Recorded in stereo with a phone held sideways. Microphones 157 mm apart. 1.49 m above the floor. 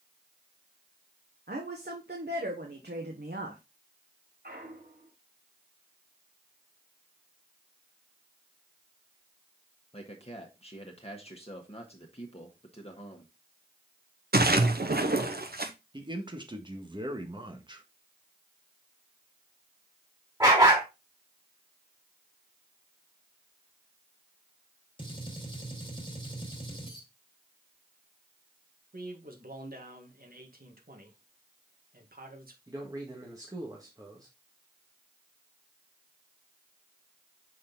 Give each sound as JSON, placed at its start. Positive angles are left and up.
{"t": 1.5, "sound": "a woman speaking", "side_deg": -80, "distance_m": 1.2}
{"t": 4.4, "sound": "a clunk", "side_deg": -75, "distance_m": 3.5}
{"t": 9.9, "sound": "a man speaking", "side_deg": 35, "distance_m": 1.3}
{"t": 14.3, "sound": "a splash", "side_deg": -70, "distance_m": 0.9}
{"t": 15.9, "sound": "a man speaking", "side_deg": -30, "distance_m": 1.5}
{"t": 20.4, "sound": "a dog barking", "side_deg": -25, "distance_m": 3.0}
{"t": 25.0, "sound": "a gunshot", "side_deg": 30, "distance_m": 1.7}
{"t": 28.9, "sound": "a man speaking", "side_deg": -65, "distance_m": 1.7}
{"t": 32.7, "sound": "a man speaking", "side_deg": -20, "distance_m": 1.6}